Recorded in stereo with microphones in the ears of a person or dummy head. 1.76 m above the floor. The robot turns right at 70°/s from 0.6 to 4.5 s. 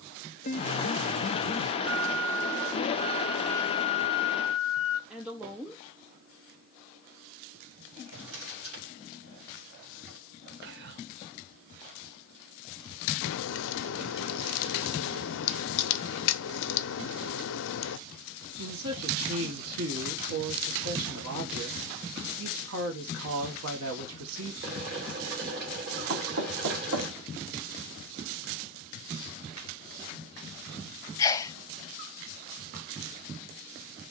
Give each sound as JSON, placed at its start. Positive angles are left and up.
{"t": 0.4, "sound": "a piano", "azimuth_deg": 50, "distance_m": 1.5}
{"t": 1.8, "sound": "a flute", "azimuth_deg": -105, "distance_m": 1.0}
{"t": 5.1, "sound": "a woman speaking", "side_deg": 0, "distance_m": 1.0}
{"t": 8.1, "sound": "a drawer", "side_deg": -70, "distance_m": 3.5}
{"t": 10.6, "sound": "whispering", "side_deg": -55, "distance_m": 0.9}
{"t": 13.2, "sound": "a crack", "side_deg": 75, "distance_m": 0.8}
{"t": 18.6, "sound": "a man speaking", "side_deg": -80, "distance_m": 1.6}
{"t": 24.6, "sound": "boiling", "side_deg": -55, "distance_m": 2.5}
{"t": 26.1, "sound": "knocking", "side_deg": -70, "distance_m": 2.5}
{"t": 31.2, "sound": "a sneeze", "side_deg": 25, "distance_m": 0.7}